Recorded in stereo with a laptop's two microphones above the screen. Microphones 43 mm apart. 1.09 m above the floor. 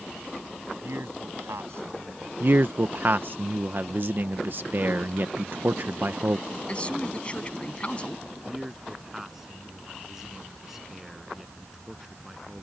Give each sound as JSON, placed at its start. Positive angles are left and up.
{"t": 0.8, "sound": "a man speaking", "side_deg": -85}
{"t": 2.4, "sound": "a man speaking", "side_deg": -50}
{"t": 6.7, "sound": "a man speaking", "side_deg": 30}
{"t": 8.5, "sound": "a man speaking", "side_deg": -5}